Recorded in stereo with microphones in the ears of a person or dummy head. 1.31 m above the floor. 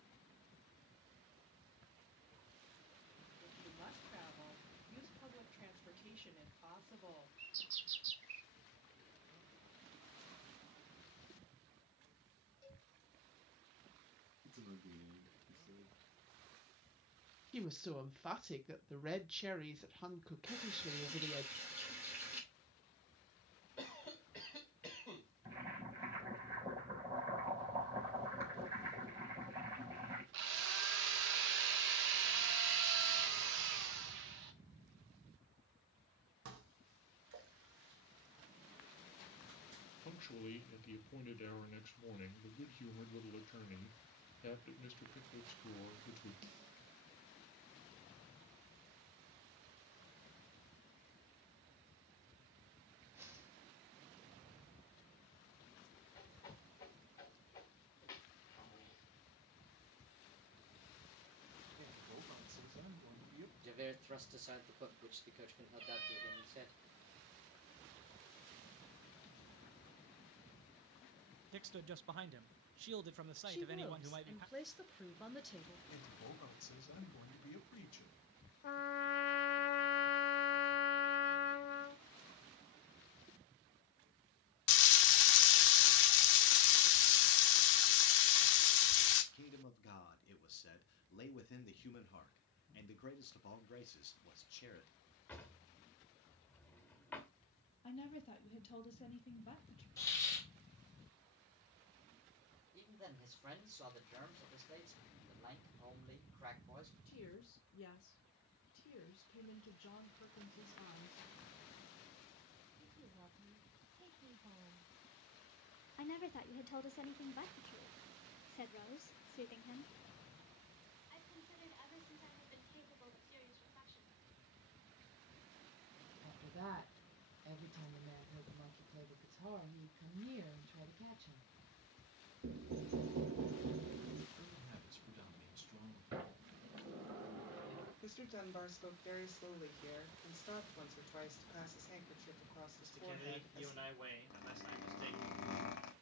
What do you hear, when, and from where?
3.4 s a woman speaking: 10° right (ahead or behind), 2.5 m
7.4 s a bird: 40° right (ahead or behind), 0.8 m
12.6 s a cowbell: 15° left (ahead or behind), 3.5 m
14.4 s a man speaking: 45° right (ahead or behind), 1.7 m
17.5 s a woman speaking: 10° right (ahead or behind), 1.0 m
20.5 s a running tap: 15° right (ahead or behind), 2.5 m
23.8 s a cough: 5° left (ahead or behind), 5 m
25.4 s boiling: 20° right (ahead or behind), 4.5 m
30.3 s a drill: 75° right (ahead or behind), 1.3 m
36.5 s dishes clattering: 75° right (ahead or behind), 1.6 m
40.0 s a man speaking: 40° left (ahead or behind), 1.8 m
46.4 s a snare drum: 40° right (ahead or behind), 1.5 m
53.1 s a whoosh: 20° right (ahead or behind), 1.6 m
56.1 s a whoosh: 15° left (ahead or behind), 1.0 m
61.8 s a man speaking: 70° right (ahead or behind), 1.6 m
63.6 s a man speaking: 45° right (ahead or behind), 3 m
65.8 s a cat meowing: 45° right (ahead or behind), 1.7 m
71.5 s a man speaking: 70° right (ahead or behind), 0.5 m
73.5 s a woman speaking: centre (ahead or behind), 0.9 m
75.9 s a man speaking: 85° left, 1.6 m
78.6 s a trumpet: 45° left (ahead or behind), 1.1 m
84.7 s frying: 75° left (ahead or behind), 0.9 m
89.3 s a man speaking: 60° left (ahead or behind), 1.4 m
95.3 s a drawer: 5° left (ahead or behind), 0.9 m
97.8 s a woman speaking: 35° left (ahead or behind), 2.5 m
100.0 s a hiss: 15° left (ahead or behind), 2.5 m
102.7 s a man speaking: 25° right (ahead or behind), 4 m
107.0 s a woman speaking: 80° left, 1.0 m
112.8 s a woman speaking: 30° right (ahead or behind), 4 m
116.0 s a woman speaking: 45° left (ahead or behind), 0.6 m
121.1 s a woman speaking: 10° left (ahead or behind), 5 m
126.2 s a woman speaking: 65° right (ahead or behind), 1.5 m
132.4 s knocking: 70° right (ahead or behind), 0.7 m
134.4 s a man speaking: 55° right (ahead or behind), 3.5 m
136.1 s a sliding door: 20° right (ahead or behind), 1.3 m
138.0 s a woman speaking: 20° left (ahead or behind), 3 m
142.8 s a man speaking: 35° right (ahead or behind), 4 m
144.3 s a zipper: 60° left (ahead or behind), 1.3 m